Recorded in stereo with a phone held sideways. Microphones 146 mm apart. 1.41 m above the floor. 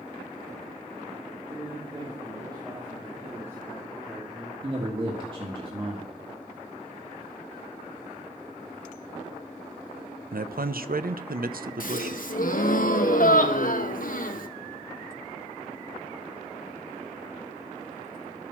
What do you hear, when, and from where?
1.5 s a man speaking: 40° right (ahead or behind), 4.5 m; by 4.5 s 5° right (ahead or behind), 3.5 m
4.6 s a man speaking: 35° right (ahead or behind), 2.0 m
10.3 s a man speaking: 85° right, 0.8 m
11.8 s a gasp: 70° left (ahead or behind), 1.1 m